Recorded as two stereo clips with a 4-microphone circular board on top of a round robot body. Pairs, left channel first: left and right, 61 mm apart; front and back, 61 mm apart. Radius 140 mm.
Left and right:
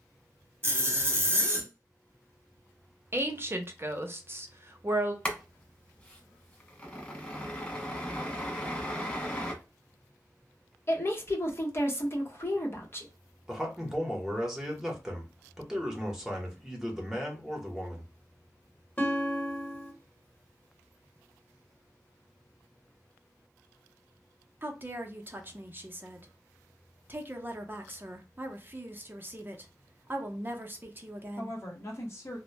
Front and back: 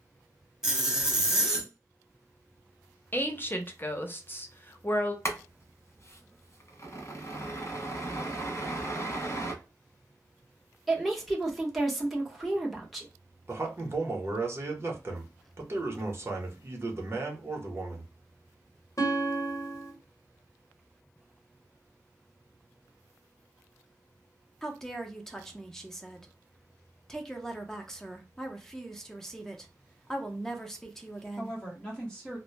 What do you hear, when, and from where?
0.6 s a zipper: 100° right, 1.3 m
3.1 s a woman speaking: 50° right, 0.8 m
5.2 s boiling: 20° left, 1.6 m
10.9 s a woman speaking: 90° left, 1.2 m
13.5 s a man speaking: 170° right, 1.1 m
19.0 s a guitar: 25° left, 1.1 m
24.6 s a woman speaking: 75° right, 0.8 m
31.4 s a woman speaking: 75° left, 1.0 m